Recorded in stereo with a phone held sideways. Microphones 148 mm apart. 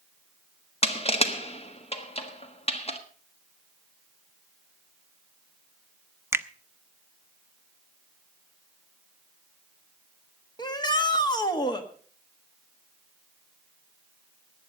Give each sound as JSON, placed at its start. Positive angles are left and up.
{"t": 0.8, "sound": "crushing", "side_deg": 45, "distance_m": 1.4}
{"t": 6.3, "sound": "a finger snap", "side_deg": -15, "distance_m": 0.5}
{"t": 10.6, "sound": "a shout", "side_deg": 30, "distance_m": 1.6}